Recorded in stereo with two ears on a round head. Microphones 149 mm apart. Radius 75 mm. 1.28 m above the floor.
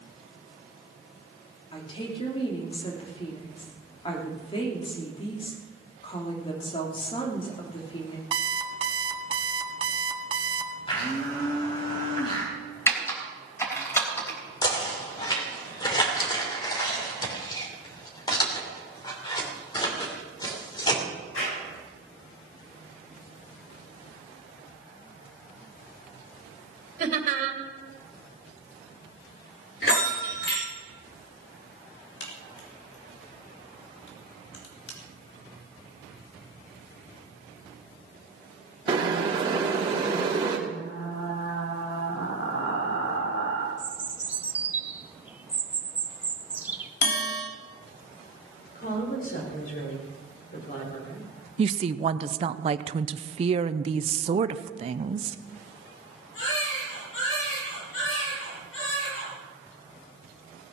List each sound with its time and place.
1.7 s a woman speaking: 30° left (ahead or behind), 2.5 m
8.3 s an alarm clock: 30° right (ahead or behind), 1.4 m
10.9 s a blender: 30° left (ahead or behind), 4.5 m
12.9 s typing on a keyboard: 15° left (ahead or behind), 3.5 m
14.6 s knocking: 25° left (ahead or behind), 3 m
21.4 s a clap: 85° left, 8.5 m
27.0 s laughter: 45° right (ahead or behind), 2.5 m
29.8 s a bell: 70° left (ahead or behind), 3.5 m
32.2 s a crack: 70° left (ahead or behind), 3 m
38.9 s boiling: 30° right (ahead or behind), 2.5 m
40.7 s frying: 85° left, 4 m
43.8 s a bird: 10° right (ahead or behind), 0.9 m
47.0 s a bell: 55° left (ahead or behind), 3.5 m
48.8 s a woman speaking: 55° left (ahead or behind), 4.5 m
51.6 s a woman speaking: 35° right (ahead or behind), 0.6 m
56.4 s a baby crying: 80° left, 8.5 m